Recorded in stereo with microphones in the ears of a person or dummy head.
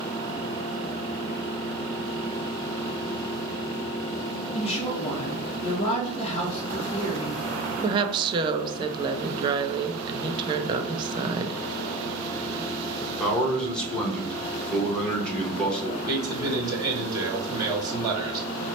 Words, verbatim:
In a short while, they arrived at the house of the Cleary. Perhaps so, said Levin dryly, and he turned on his side. Ours is splendid, full of energy and bustle. Bates had been into Annandale to mail some letters.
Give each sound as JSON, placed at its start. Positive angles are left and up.
{"t": 4.5, "sound": "a woman speaking", "side_deg": 25, "distance_m": 0.8}
{"t": 7.8, "sound": "a woman speaking", "side_deg": -25, "distance_m": 0.7}
{"t": 13.2, "sound": "a man speaking", "side_deg": 5, "distance_m": 1.0}
{"t": 16.1, "sound": "a man speaking", "side_deg": -25, "distance_m": 2.0}